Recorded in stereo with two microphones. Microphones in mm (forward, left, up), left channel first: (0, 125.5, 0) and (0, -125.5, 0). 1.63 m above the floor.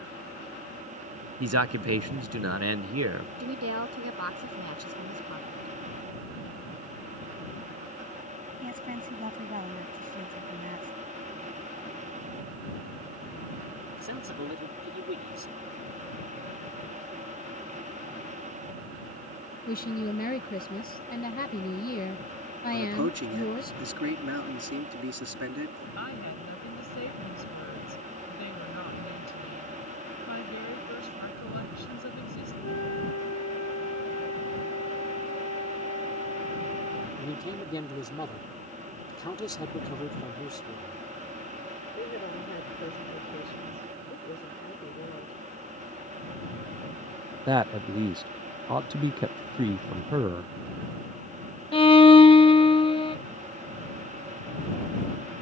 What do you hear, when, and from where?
1.4 s a man speaking: 65° right (ahead or behind)
3.4 s a woman speaking: 65° right (ahead or behind)
8.6 s a woman speaking: 30° right (ahead or behind)
14.0 s a man speaking: 85° right
19.7 s a woman speaking: 35° left (ahead or behind)
22.7 s a man speaking: 65° right (ahead or behind)
26.0 s a woman speaking: 85° left
32.6 s a flute: 85° left
37.2 s a man speaking: 15° left (ahead or behind)
42.0 s a woman speaking: 40° left (ahead or behind)
47.5 s a man speaking: 15° right (ahead or behind)
51.7 s a violin: 20° left (ahead or behind)